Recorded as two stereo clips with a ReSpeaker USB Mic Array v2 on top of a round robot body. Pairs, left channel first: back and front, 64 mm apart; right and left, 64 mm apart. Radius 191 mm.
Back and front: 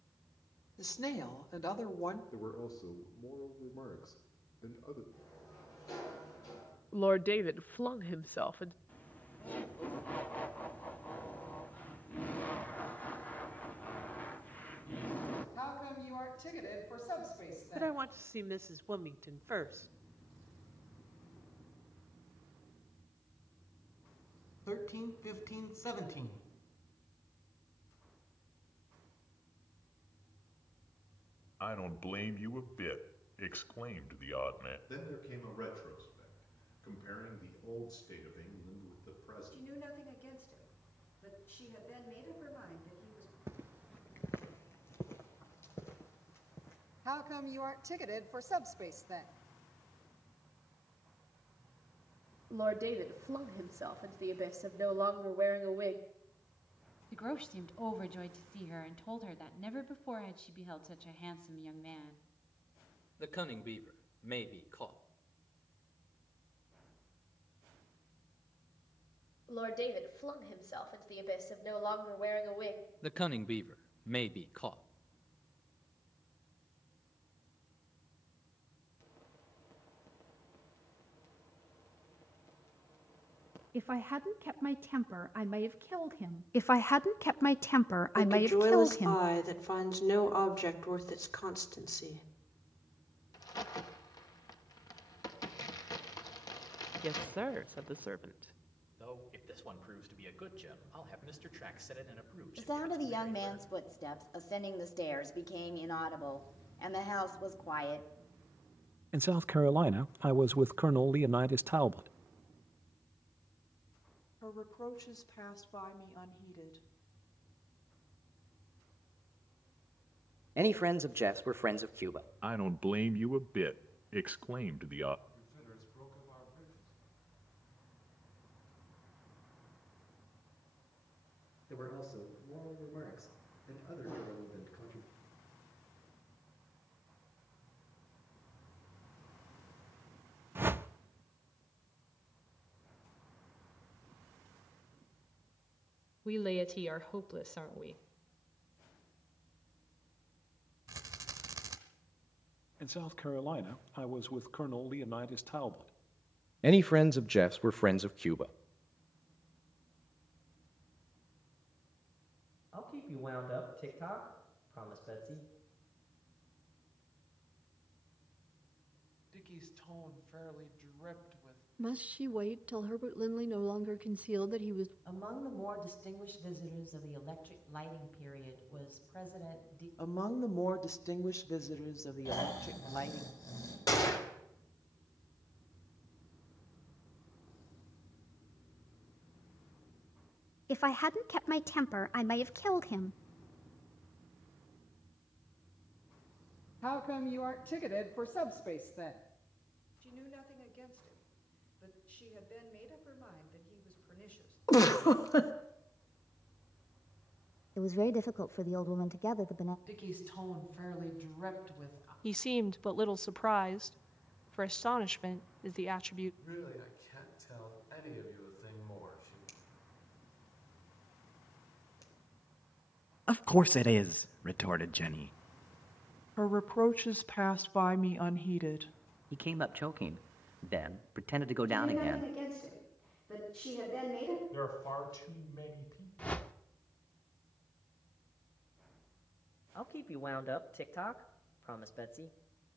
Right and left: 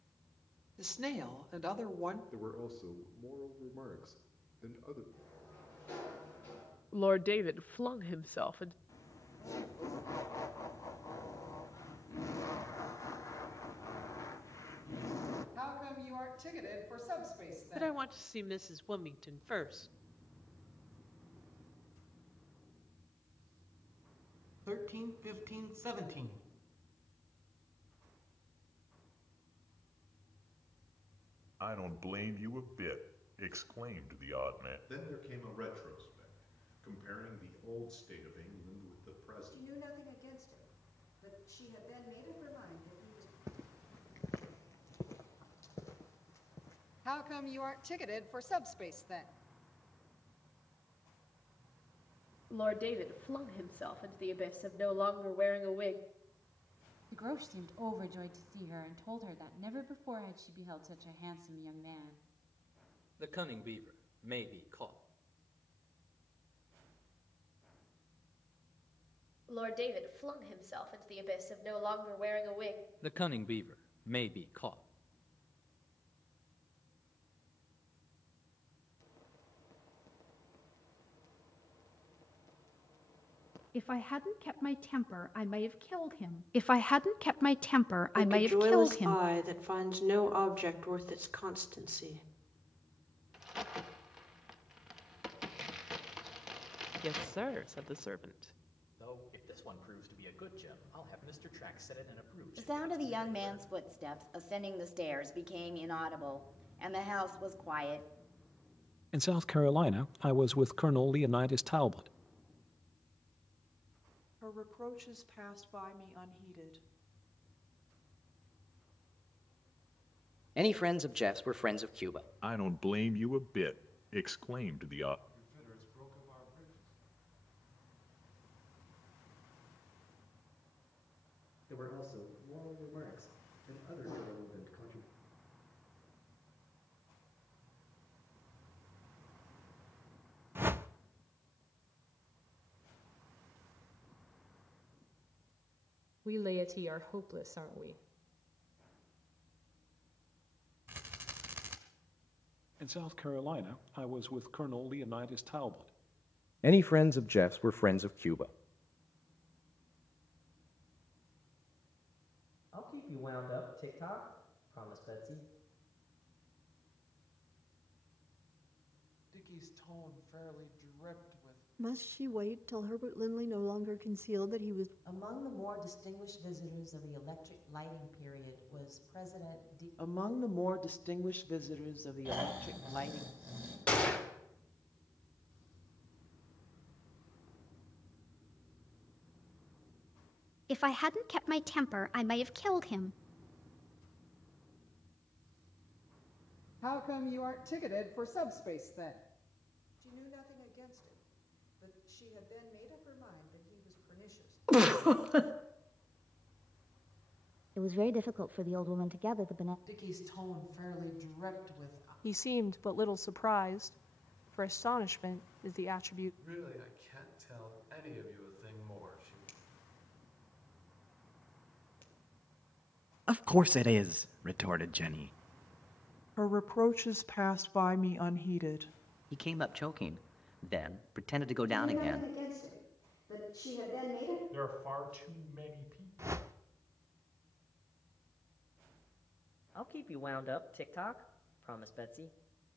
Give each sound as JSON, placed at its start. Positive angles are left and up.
{"t": 0.8, "sound": "a woman speaking", "azimuth_deg": 170, "distance_m": 2.5}
{"t": 2.3, "sound": "a man speaking", "azimuth_deg": 180, "distance_m": 2.5}
{"t": 5.1, "sound": "a sliding door", "azimuth_deg": -150, "distance_m": 8.5}
{"t": 6.9, "sound": "a woman speaking", "azimuth_deg": -135, "distance_m": 0.6}
{"t": 8.9, "sound": "laughter", "azimuth_deg": -115, "distance_m": 2.0}
{"t": 15.6, "sound": "a woman speaking", "azimuth_deg": 165, "distance_m": 4.5}
{"t": 17.8, "sound": "a woman speaking", "azimuth_deg": 10, "distance_m": 1.2}
{"t": 24.7, "sound": "a man speaking", "azimuth_deg": 145, "distance_m": 3.5}
{"t": 31.6, "sound": "a man speaking", "azimuth_deg": 125, "distance_m": 1.6}
{"t": 34.9, "sound": "a man speaking", "azimuth_deg": -170, "distance_m": 9.5}
{"t": 39.5, "sound": "a woman speaking", "azimuth_deg": -125, "distance_m": 8.0}
{"t": 43.5, "sound": "footsteps", "azimuth_deg": 45, "distance_m": 0.7}
{"t": 47.0, "sound": "a woman speaking", "azimuth_deg": -10, "distance_m": 1.5}
{"t": 52.5, "sound": "a woman speaking", "azimuth_deg": -30, "distance_m": 2.0}
{"t": 57.1, "sound": "a woman speaking", "azimuth_deg": 120, "distance_m": 1.5}
{"t": 63.2, "sound": "a man speaking", "azimuth_deg": 135, "distance_m": 1.7}
{"t": 69.5, "sound": "a woman speaking", "azimuth_deg": 175, "distance_m": 4.0}
{"t": 73.0, "sound": "a man speaking", "azimuth_deg": -120, "distance_m": 0.8}
{"t": 79.0, "sound": "a pop", "azimuth_deg": -130, "distance_m": 4.5}
{"t": 83.7, "sound": "a woman speaking", "azimuth_deg": -30, "distance_m": 1.2}
{"t": 86.5, "sound": "a woman speaking", "azimuth_deg": -155, "distance_m": 0.8}
{"t": 88.2, "sound": "a woman speaking", "azimuth_deg": 155, "distance_m": 2.5}
{"t": 93.3, "sound": "a crack", "azimuth_deg": 170, "distance_m": 2.0}
{"t": 97.0, "sound": "a woman speaking", "azimuth_deg": 30, "distance_m": 0.8}
{"t": 99.0, "sound": "a man speaking", "azimuth_deg": -80, "distance_m": 3.5}
{"t": 102.6, "sound": "a woman speaking", "azimuth_deg": 165, "distance_m": 2.5}
{"t": 109.1, "sound": "a man speaking", "azimuth_deg": 10, "distance_m": 0.5}
{"t": 114.4, "sound": "a woman speaking", "azimuth_deg": 175, "distance_m": 2.5}
{"t": 120.6, "sound": "a man speaking", "azimuth_deg": 15, "distance_m": 1.2}
{"t": 122.4, "sound": "a man speaking", "azimuth_deg": -5, "distance_m": 0.7}
{"t": 125.3, "sound": "a man speaking", "azimuth_deg": -160, "distance_m": 8.0}
{"t": 131.7, "sound": "a man speaking", "azimuth_deg": -145, "distance_m": 9.5}
{"t": 134.1, "sound": "a whoosh", "azimuth_deg": -125, "distance_m": 7.0}
{"t": 140.6, "sound": "a whoosh", "azimuth_deg": 45, "distance_m": 0.7}
{"t": 146.2, "sound": "a woman speaking", "azimuth_deg": 105, "distance_m": 1.1}
{"t": 150.9, "sound": "a rattle", "azimuth_deg": 30, "distance_m": 1.0}
{"t": 152.8, "sound": "a man speaking", "azimuth_deg": 140, "distance_m": 1.3}
{"t": 156.6, "sound": "a man speaking", "azimuth_deg": -95, "distance_m": 0.6}
{"t": 162.7, "sound": "a man speaking", "azimuth_deg": -105, "distance_m": 5.0}
{"t": 169.3, "sound": "a woman speaking", "azimuth_deg": -105, "distance_m": 4.5}
{"t": 171.8, "sound": "a woman speaking", "azimuth_deg": 60, "distance_m": 0.9}
{"t": 175.1, "sound": "a woman speaking", "azimuth_deg": -115, "distance_m": 6.0}
{"t": 180.0, "sound": "a woman speaking", "azimuth_deg": -145, "distance_m": 2.0}
{"t": 182.2, "sound": "snoring", "azimuth_deg": 160, "distance_m": 5.5}
{"t": 183.9, "sound": "a gunshot", "azimuth_deg": -160, "distance_m": 3.5}
{"t": 190.7, "sound": "a woman speaking", "azimuth_deg": 175, "distance_m": 0.8}
{"t": 196.8, "sound": "a woman speaking", "azimuth_deg": -120, "distance_m": 1.7}
{"t": 200.0, "sound": "a woman speaking", "azimuth_deg": -110, "distance_m": 5.0}
{"t": 204.7, "sound": "a giggle", "azimuth_deg": 165, "distance_m": 1.8}
{"t": 207.8, "sound": "a woman speaking", "azimuth_deg": 150, "distance_m": 0.7}
{"t": 209.9, "sound": "a woman speaking", "azimuth_deg": -115, "distance_m": 7.0}
{"t": 212.2, "sound": "a woman speaking", "azimuth_deg": -105, "distance_m": 0.7}
{"t": 216.4, "sound": "a man speaking", "azimuth_deg": 165, "distance_m": 7.0}
{"t": 219.5, "sound": "a finger snap", "azimuth_deg": -150, "distance_m": 3.5}
{"t": 223.3, "sound": "a man speaking", "azimuth_deg": 135, "distance_m": 0.8}
{"t": 226.4, "sound": "a woman speaking", "azimuth_deg": -125, "distance_m": 1.1}
{"t": 229.3, "sound": "a man speaking", "azimuth_deg": 15, "distance_m": 1.2}
{"t": 231.7, "sound": "a woman speaking", "azimuth_deg": -105, "distance_m": 8.0}
{"t": 234.5, "sound": "a man speaking", "azimuth_deg": 160, "distance_m": 6.0}
{"t": 236.2, "sound": "a whoosh", "azimuth_deg": 115, "distance_m": 1.1}
{"t": 239.8, "sound": "a man speaking", "azimuth_deg": -140, "distance_m": 1.7}